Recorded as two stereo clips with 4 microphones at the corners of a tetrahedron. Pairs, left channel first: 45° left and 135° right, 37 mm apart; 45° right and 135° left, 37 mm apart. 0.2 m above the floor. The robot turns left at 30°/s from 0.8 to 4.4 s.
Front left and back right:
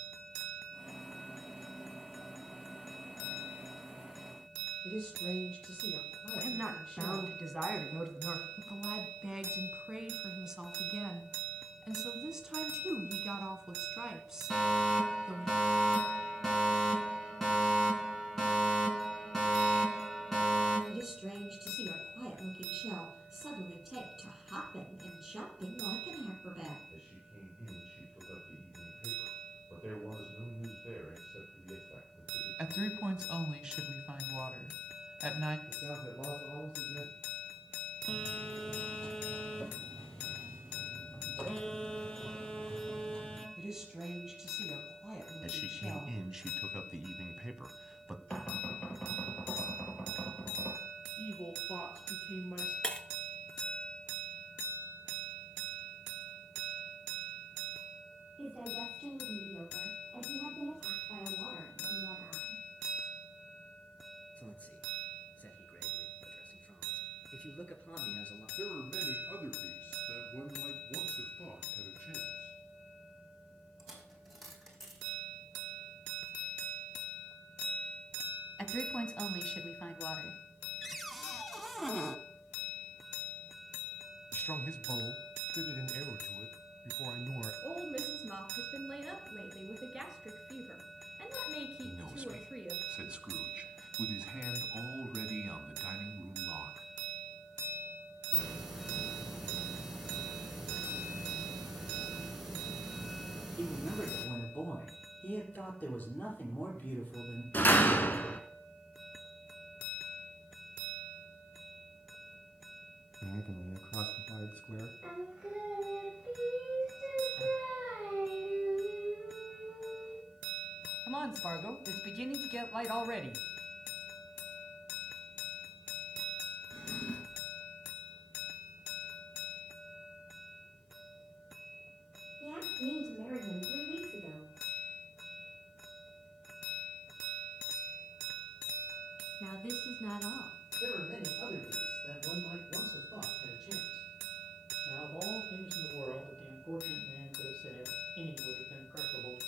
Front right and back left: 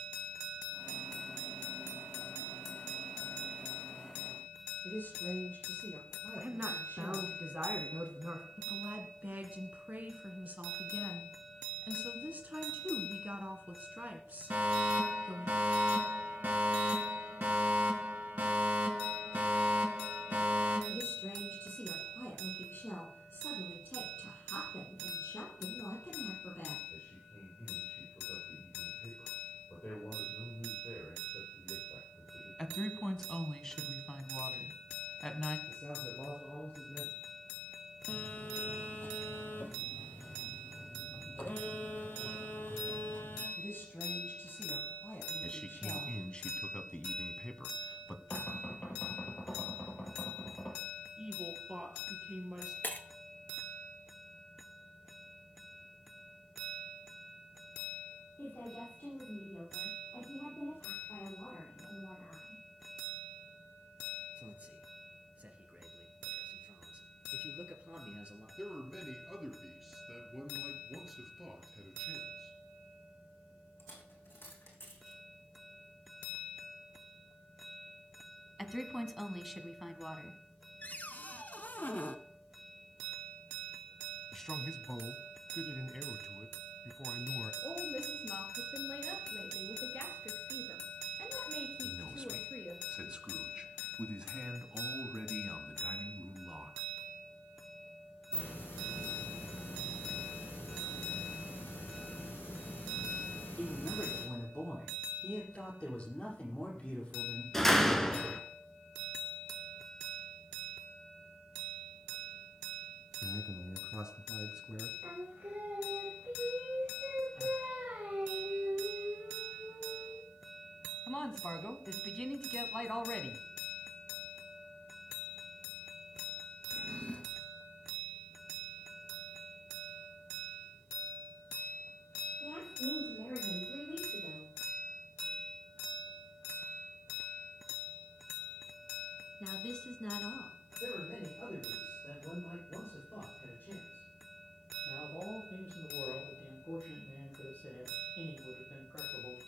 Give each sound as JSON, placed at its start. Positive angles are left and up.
{"t": 4.8, "sound": "a woman speaking", "azimuth_deg": -25, "distance_m": 7.0}
{"t": 6.4, "sound": "a woman speaking", "azimuth_deg": 130, "distance_m": 1.7}
{"t": 8.6, "sound": "a woman speaking", "azimuth_deg": 155, "distance_m": 1.8}
{"t": 14.5, "sound": "a fire alarm", "azimuth_deg": 130, "distance_m": 4.0}
{"t": 20.9, "sound": "a woman speaking", "azimuth_deg": -50, "distance_m": 8.0}
{"t": 26.9, "sound": "a man speaking", "azimuth_deg": -45, "distance_m": 6.5}
{"t": 32.6, "sound": "a woman speaking", "azimuth_deg": -100, "distance_m": 1.4}
{"t": 35.7, "sound": "a man speaking", "azimuth_deg": -20, "distance_m": 4.5}
{"t": 38.1, "sound": "a phone buzzing", "azimuth_deg": -25, "distance_m": 2.5}
{"t": 43.6, "sound": "a woman speaking", "azimuth_deg": -55, "distance_m": 5.0}
{"t": 45.4, "sound": "a man speaking", "azimuth_deg": -70, "distance_m": 1.1}
{"t": 48.3, "sound": "knocking", "azimuth_deg": -5, "distance_m": 4.5}
{"t": 51.2, "sound": "a woman speaking", "azimuth_deg": 75, "distance_m": 4.5}
{"t": 52.8, "sound": "breaking glass", "azimuth_deg": -20, "distance_m": 1.2}
{"t": 58.4, "sound": "a woman speaking", "azimuth_deg": -40, "distance_m": 7.5}
{"t": 64.4, "sound": "a man speaking", "azimuth_deg": 90, "distance_m": 3.0}
{"t": 68.6, "sound": "a man speaking", "azimuth_deg": 50, "distance_m": 4.0}
{"t": 73.8, "sound": "a dropped coin", "azimuth_deg": -45, "distance_m": 3.0}
{"t": 78.6, "sound": "a woman speaking", "azimuth_deg": 45, "distance_m": 1.6}
{"t": 80.8, "sound": "a cupboard door", "azimuth_deg": -45, "distance_m": 0.8}
{"t": 84.3, "sound": "a man speaking", "azimuth_deg": -5, "distance_m": 1.0}
{"t": 87.6, "sound": "a woman speaking", "azimuth_deg": -45, "distance_m": 3.5}
{"t": 91.8, "sound": "a man speaking", "azimuth_deg": 180, "distance_m": 2.0}
{"t": 98.3, "sound": "a hiss", "azimuth_deg": -50, "distance_m": 7.0}
{"t": 103.6, "sound": "a man speaking", "azimuth_deg": 10, "distance_m": 6.0}
{"t": 107.5, "sound": "a door slam", "azimuth_deg": 35, "distance_m": 1.5}
{"t": 113.2, "sound": "a man speaking", "azimuth_deg": 75, "distance_m": 1.9}
{"t": 115.0, "sound": "singing", "azimuth_deg": 150, "distance_m": 4.0}
{"t": 121.1, "sound": "a man speaking", "azimuth_deg": -25, "distance_m": 1.4}
{"t": 126.7, "sound": "a drawer", "azimuth_deg": -5, "distance_m": 1.5}
{"t": 132.4, "sound": "a woman speaking", "azimuth_deg": -40, "distance_m": 9.5}
{"t": 139.4, "sound": "a woman speaking", "azimuth_deg": 15, "distance_m": 2.0}
{"t": 140.8, "sound": "a man speaking", "azimuth_deg": -40, "distance_m": 9.5}
{"t": 144.8, "sound": "a man speaking", "azimuth_deg": -20, "distance_m": 7.0}